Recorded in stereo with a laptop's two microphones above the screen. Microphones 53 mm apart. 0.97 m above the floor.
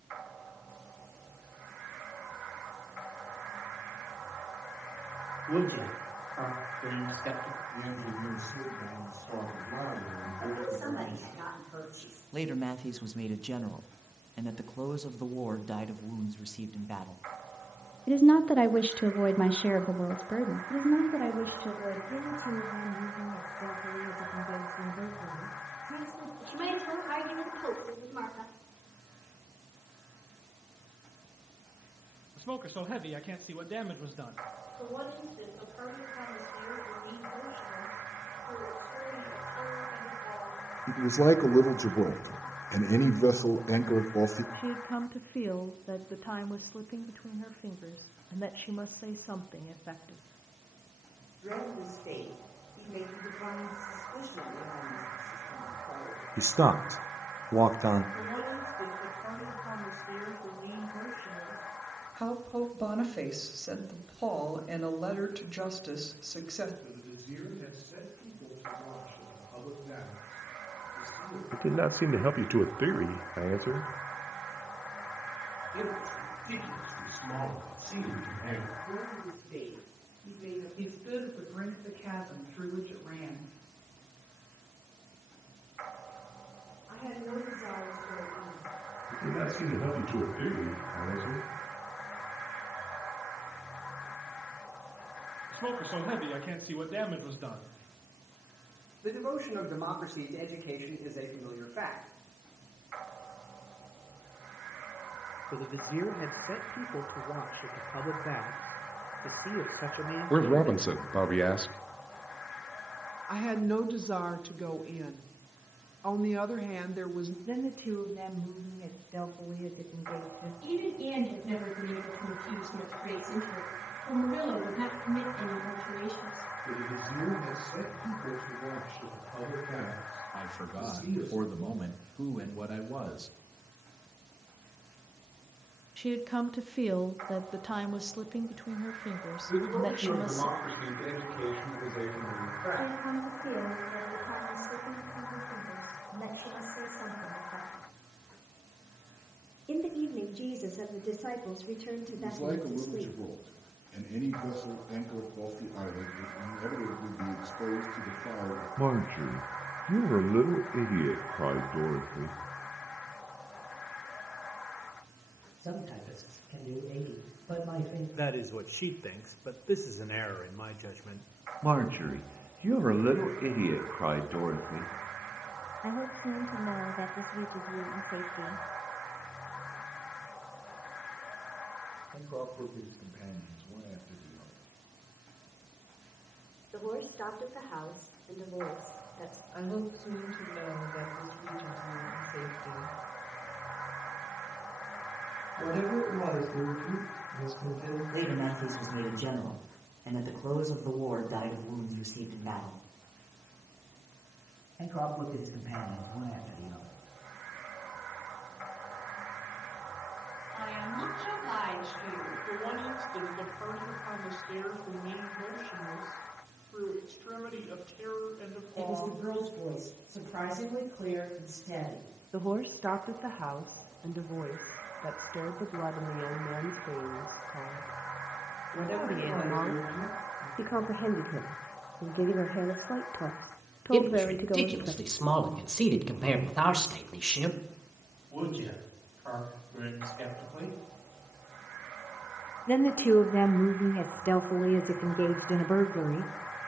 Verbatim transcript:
Would you? Uh, being skeptical. Somebody had gotten hurt. Later, Matthews was made a general, and at the close of the war died of wounds received in battle. It is not that I wish to avoid my share of the world's burdens. It is not that I wish to avoid irritating and using of skillfully as it conveys in virtue. She may as well argue with the Pope as with Martha. The smoke is so heavy I can't see what damage was done. For one instant, the party upon the stairs were being motionless, for its scurrying of color and It was like a little Gibraltar, and any vessel anchored off the... She had come to feel that the time was slipping between her fingers, and that she must say something effective. Throughout this state, he made the divine suspicion of the honest. He stopped, walked on. For one instant, the party upon the stairs remained motionless. How Pope Boniface sent them Paul in a letter to Justus success. The vizier had sent people to watch the public baths. It did not seem to help you to a theory, I answered. It was ridiculously small, seeming compared. During this state, he, made a, he stood at the brink of the chasm through which it ran. I had no desire to go in. It did not seem to help you to a theory, I answered. The smoke is so heavy I can't see what damage was done. The devotion of democracy to education is a familiar fact. For the vizier had set people to watch at the public baths to see if such a man... Where's Robinson? Bobby asked. I had no desire to go in. On the other hand, there was... Then the two of them moving as stealthily as if engaged in... Even Anne had never been able to infuse much grace into it, for Murillo would not commit any alterations. For the vizier has set people to watch at the public baths. I forgot, for the moment, who and what I was. She had come to feel that the time was slipping between her fingers, and that she must... democracy and education was a familiar fact. She had come to feel that the time was slipping between her fingers, and that she must say something effective. In the evening, Jesus and the disciples returned to Bethany to sleep. And any vessel anchored off the island would inevitably be exposed to the fire. Marjorie, you're a little idiot, cried Dorothy. Some typists can do eighty, but my think... That is what she thinks, but this is an error in my judgment. Marjorie, you're a little idiot, cried Dorothy. I hope soon to know that this reaches you in safety. Pencroft took his companions one after the other. The horse stopped at the house, and a voice that I hope soon to know that this reaches you in safety. Whatever it was, Gertrude was convinced. Later, Matthews was made a general, and at the close of the war died of wounds received in battle. Pencroft looked at his companions one after the other. I am much obliged to you. For one instant, the party upon the stairs remained motionless through extremity of terror and of awe. It was the girl's voice, surprisingly clear and steady. The horse stopped at the house, and a voice that stirred the blood in the young man's veins called, "Whatever the animal." She comprehended him, and giving her head a slight toss, told it Larry to go. It was ridiculously small and conceited compared with our stately ship. Would you? Carp grinned skeptically. Then the two of them, moving as stealthily as if engaged in a burglary,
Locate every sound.
5.5 s a man speaking: 40° right (ahead or behind), 2.0 m
7.7 s a man speaking: 85° right, 4 m
10.4 s a woman speaking: 60° right (ahead or behind), 4 m
12.3 s a man speaking: 5° left (ahead or behind), 0.7 m
18.1 s a woman speaking: 20° left (ahead or behind), 0.6 m
20.7 s a woman speaking: 30° right (ahead or behind), 1.4 m
22.1 s a woman speaking: 55° right (ahead or behind), 1.4 m
26.4 s a woman speaking: 30° right (ahead or behind), 4 m
32.4 s a man speaking: 20° right (ahead or behind), 0.6 m
34.8 s a woman speaking: 55° right (ahead or behind), 3 m
40.9 s a man speaking: 70° left (ahead or behind), 0.7 m
44.5 s a woman speaking: 30° left (ahead or behind), 0.6 m
51.4 s a woman speaking: 80° right, 3.5 m
53.1 s a woman speaking: 75° right (ahead or behind), 4 m
56.4 s a man speaking: 70° right (ahead or behind), 0.6 m
58.1 s a woman speaking: 65° right (ahead or behind), 2 m
62.2 s a woman speaking: 5° left (ahead or behind), 1.4 m
66.8 s a man speaking: 45° right (ahead or behind), 7 m
71.5 s a man speaking: 50° right (ahead or behind), 0.6 m
75.7 s a man speaking: 45° right (ahead or behind), 6.5 m
78.8 s a woman speaking: 20° right (ahead or behind), 7 m
80.8 s a woman speaking: 45° right (ahead or behind), 5.5 m
86.9 s a woman speaking: 60° right (ahead or behind), 5 m
89.1 s a man speaking: 25° right (ahead or behind), 5 m
95.5 s a man speaking: 25° right (ahead or behind), 1.3 m
99.0 s a man speaking: 75° right (ahead or behind), 2.5 m
105.5 s a man speaking: 35° left (ahead or behind), 0.7 m
110.3 s a man speaking: 15° left (ahead or behind), 0.7 m
113.3 s a woman speaking: 20° right (ahead or behind), 1.1 m
117.5 s a woman speaking: 35° right (ahead or behind), 1.4 m
120.6 s a woman speaking: 35° right (ahead or behind), 7 m
126.6 s a man speaking: 30° right (ahead or behind), 7 m
130.3 s a man speaking: 5° right (ahead or behind), 1.5 m
136.0 s a woman speaking: 10° left (ahead or behind), 0.6 m
139.5 s a man speaking: 30° right (ahead or behind), 4.5 m
142.7 s a woman speaking: 50° right (ahead or behind), 4 m
149.7 s a woman speaking: 5° left (ahead or behind), 1.0 m
152.1 s a man speaking: 15° right (ahead or behind), 2 m
158.8 s a man speaking: 35° right (ahead or behind), 0.5 m
165.6 s a man speaking: 80° right, 4 m
168.2 s a man speaking: 65° left (ahead or behind), 0.6 m
171.6 s a man speaking: 40° right (ahead or behind), 1.1 m
175.8 s a woman speaking: 40° right (ahead or behind), 0.8 m
182.1 s a man speaking: 5° left (ahead or behind), 1.2 m
186.7 s a woman speaking: 20° left (ahead or behind), 2.5 m
189.5 s a woman speaking: 20° left (ahead or behind), 3 m
195.6 s a woman speaking: 15° right (ahead or behind), 6 m
198.1 s a man speaking: 80° right, 2.5 m
204.8 s a man speaking: 55° right (ahead or behind), 5 m
210.5 s a woman speaking: 20° right (ahead or behind), 4 m
212.5 s a woman speaking: 5° right (ahead or behind), 3.5 m
218.8 s a woman speaking: 70° right (ahead or behind), 5 m
222.3 s a woman speaking: 35° right (ahead or behind), 0.9 m
228.7 s a woman speaking: 35° right (ahead or behind), 2 m
230.6 s a woman speaking: 45° left (ahead or behind), 0.7 m
233.9 s a man speaking: 15° left (ahead or behind), 1.0 m
238.3 s a man speaking: 50° right (ahead or behind), 7 m
242.7 s a woman speaking: 35° left (ahead or behind), 0.6 m